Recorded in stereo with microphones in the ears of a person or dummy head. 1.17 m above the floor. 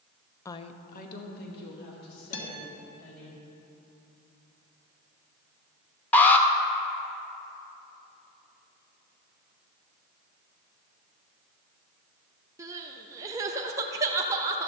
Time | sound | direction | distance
0.5 | a woman speaking | 15° left (ahead or behind) | 0.5 m
2.3 | a guitar | 50° left (ahead or behind) | 1.6 m
6.1 | an alarm | 10° left (ahead or behind) | 0.9 m
12.6 | crying | 15° right (ahead or behind) | 0.6 m